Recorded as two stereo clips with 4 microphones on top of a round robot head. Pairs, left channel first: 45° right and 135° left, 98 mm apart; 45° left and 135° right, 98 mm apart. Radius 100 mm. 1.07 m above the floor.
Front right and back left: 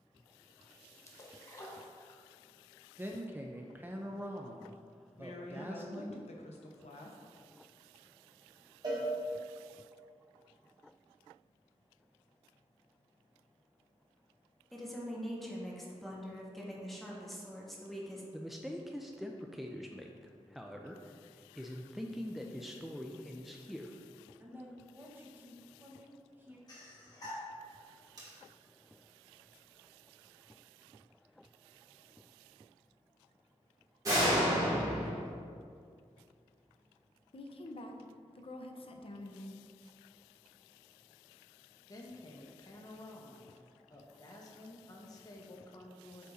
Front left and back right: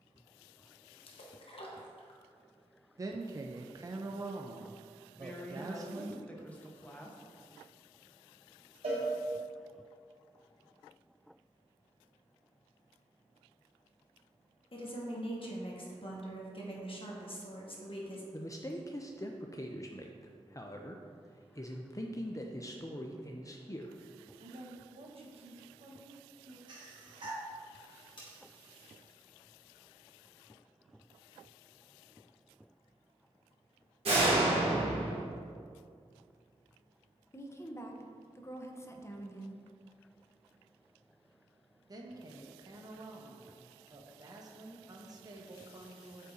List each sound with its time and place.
1.1 s a splash: 15° left, 1.0 m
3.0 s a woman speaking: 165° right, 0.6 m
5.2 s a woman speaking: 35° right, 0.9 m
8.8 s a cowbell: 170° right, 1.3 m
14.7 s a woman speaking: 45° left, 1.3 m
18.3 s a man speaking: 50° left, 0.5 m
24.4 s a woman speaking: 150° right, 1.1 m
26.7 s breathing: 95° right, 1.4 m
28.2 s cutlery clinking: 85° left, 1.5 m
34.0 s a door slam: 165° right, 1.8 m
37.3 s a woman speaking: 20° right, 0.7 m
41.9 s a woman speaking: 90° right, 1.1 m